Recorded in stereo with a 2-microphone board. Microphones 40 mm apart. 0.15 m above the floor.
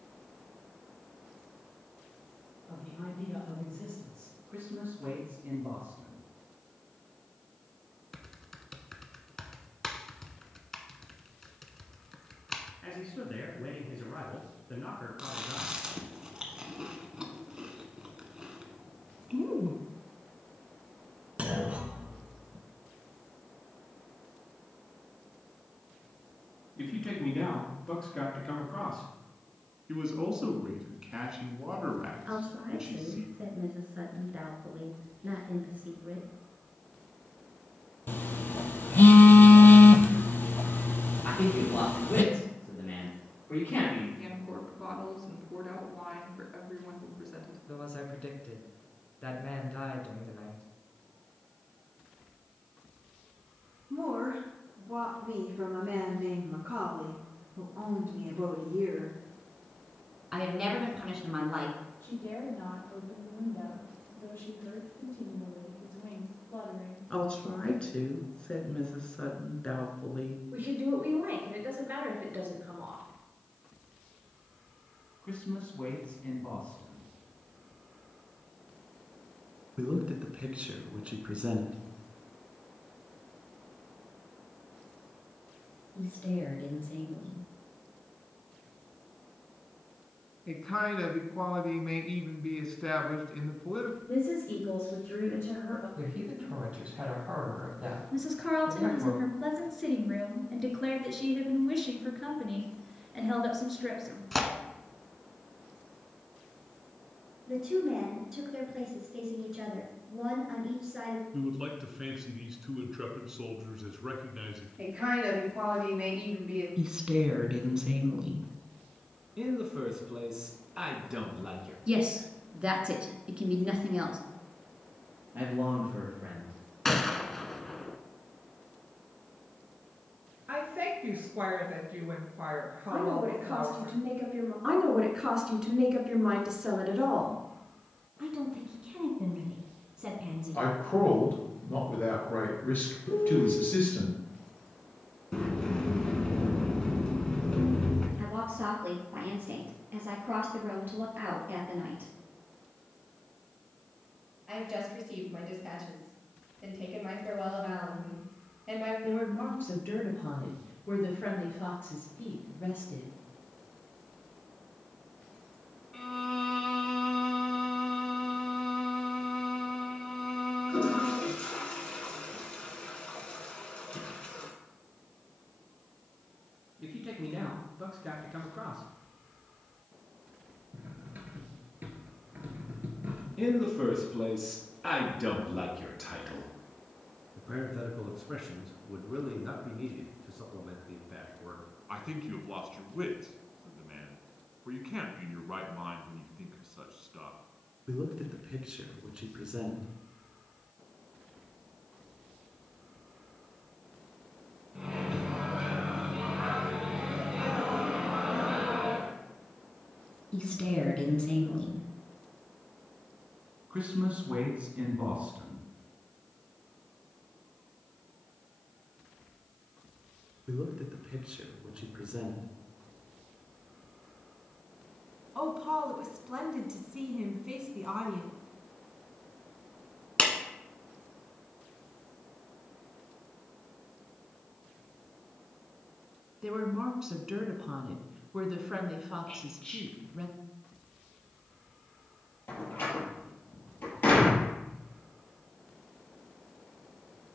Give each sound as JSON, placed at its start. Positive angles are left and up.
{"t": 2.7, "sound": "a man speaking", "side_deg": 25, "distance_m": 2.5}
{"t": 4.5, "sound": "a man speaking", "side_deg": -55, "distance_m": 3.0}
{"t": 8.1, "sound": "typing on a keyboard", "side_deg": 10, "distance_m": 0.7}
{"t": 12.8, "sound": "a man speaking", "side_deg": 25, "distance_m": 1.4}
{"t": 15.2, "sound": "chewing", "side_deg": -20, "distance_m": 1.1}
{"t": 21.4, "sound": "a clunk", "side_deg": -35, "distance_m": 1.1}
{"t": 26.8, "sound": "a man speaking", "side_deg": 25, "distance_m": 1.8}
{"t": 29.9, "sound": "a man speaking", "side_deg": -20, "distance_m": 1.5}
{"t": 32.2, "sound": "a woman speaking", "side_deg": -40, "distance_m": 1.4}
{"t": 38.1, "sound": "a phone buzzing", "side_deg": 60, "distance_m": 0.7}
{"t": 41.2, "sound": "a man speaking", "side_deg": 50, "distance_m": 3.5}
{"t": 44.2, "sound": "a woman speaking", "side_deg": 10, "distance_m": 1.7}
{"t": 47.7, "sound": "a man speaking", "side_deg": 35, "distance_m": 1.5}
{"t": 53.9, "sound": "a woman speaking", "side_deg": -45, "distance_m": 3.0}
{"t": 60.3, "sound": "a woman speaking", "side_deg": -10, "distance_m": 1.6}
{"t": 62.0, "sound": "a woman speaking", "side_deg": 75, "distance_m": 4.0}
{"t": 67.1, "sound": "a woman speaking", "side_deg": 25, "distance_m": 1.5}
{"t": 70.5, "sound": "a woman speaking", "side_deg": -55, "distance_m": 2.5}
{"t": 75.2, "sound": "a man speaking", "side_deg": 35, "distance_m": 3.0}
{"t": 79.8, "sound": "a man speaking", "side_deg": -30, "distance_m": 1.2}
{"t": 86.0, "sound": "a woman speaking", "side_deg": 55, "distance_m": 2.0}
{"t": 90.5, "sound": "a man speaking", "side_deg": 10, "distance_m": 1.1}
{"t": 94.1, "sound": "a woman speaking", "side_deg": 75, "distance_m": 4.0}
{"t": 96.0, "sound": "a man speaking", "side_deg": -35, "distance_m": 4.5}
{"t": 98.1, "sound": "a woman speaking", "side_deg": 0, "distance_m": 1.7}
{"t": 104.3, "sound": "tearing paper", "side_deg": 5, "distance_m": 0.9}
{"t": 107.5, "sound": "a woman speaking", "side_deg": -10, "distance_m": 2.0}
{"t": 111.3, "sound": "a man speaking", "side_deg": -15, "distance_m": 1.1}
{"t": 114.8, "sound": "a man speaking", "side_deg": -25, "distance_m": 3.5}
{"t": 116.8, "sound": "a woman speaking", "side_deg": -20, "distance_m": 1.0}
{"t": 119.4, "sound": "a man speaking", "side_deg": -15, "distance_m": 1.1}
{"t": 121.9, "sound": "a woman speaking", "side_deg": -30, "distance_m": 1.3}
{"t": 125.3, "sound": "a man speaking", "side_deg": -50, "distance_m": 3.0}
{"t": 126.8, "sound": "a gunshot", "side_deg": 5, "distance_m": 0.6}
{"t": 130.5, "sound": "a woman speaking", "side_deg": -50, "distance_m": 2.0}
{"t": 132.9, "sound": "a woman speaking", "side_deg": -55, "distance_m": 2.5}
{"t": 134.6, "sound": "a woman speaking", "side_deg": -15, "distance_m": 1.4}
{"t": 138.2, "sound": "a woman speaking", "side_deg": -20, "distance_m": 1.3}
{"t": 140.5, "sound": "a man speaking", "side_deg": 55, "distance_m": 2.5}
{"t": 143.1, "sound": "a piano", "side_deg": 50, "distance_m": 0.5}
{"t": 145.3, "sound": "a sliding door", "side_deg": 20, "distance_m": 1.3}
{"t": 148.2, "sound": "a woman speaking", "side_deg": -60, "distance_m": 2.5}
{"t": 154.5, "sound": "a woman speaking", "side_deg": -10, "distance_m": 3.0}
{"t": 159.0, "sound": "a woman speaking", "side_deg": 60, "distance_m": 2.5}
{"t": 165.9, "sound": "a violin", "side_deg": 10, "distance_m": 0.8}
{"t": 170.7, "sound": "a toilet flushing", "side_deg": 30, "distance_m": 1.3}
{"t": 176.8, "sound": "a man speaking", "side_deg": -10, "distance_m": 1.4}
{"t": 180.7, "sound": "cutlery clinking", "side_deg": -50, "distance_m": 1.5}
{"t": 183.4, "sound": "a man speaking", "side_deg": 5, "distance_m": 1.4}
{"t": 187.4, "sound": "a man speaking", "side_deg": -5, "distance_m": 1.1}
{"t": 191.9, "sound": "a man speaking", "side_deg": -15, "distance_m": 1.0}
{"t": 197.9, "sound": "a man speaking", "side_deg": -25, "distance_m": 1.5}
{"t": 204.8, "sound": "a microwave", "side_deg": -15, "distance_m": 1.2}
{"t": 210.3, "sound": "a woman speaking", "side_deg": 25, "distance_m": 1.5}
{"t": 213.7, "sound": "a man speaking", "side_deg": -40, "distance_m": 2.5}
{"t": 220.5, "sound": "a man speaking", "side_deg": -25, "distance_m": 1.5}
{"t": 225.3, "sound": "a woman speaking", "side_deg": -20, "distance_m": 1.2}
{"t": 230.2, "sound": "a clap", "side_deg": 30, "distance_m": 1.2}
{"t": 236.4, "sound": "a woman speaking", "side_deg": -15, "distance_m": 1.2}
{"t": 239.3, "sound": "whispering", "side_deg": 25, "distance_m": 1.8}
{"t": 242.5, "sound": "a door slam", "side_deg": 55, "distance_m": 2.5}